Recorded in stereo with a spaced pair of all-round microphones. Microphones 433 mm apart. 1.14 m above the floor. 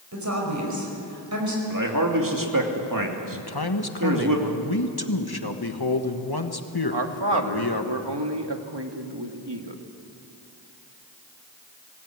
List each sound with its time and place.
0.1 s a woman speaking: 40° right (ahead or behind), 5.5 m
1.7 s a man speaking: 45° right (ahead or behind), 2.5 m
3.4 s a man speaking: 55° left (ahead or behind), 1.4 m
6.9 s a man speaking: 65° right (ahead or behind), 1.9 m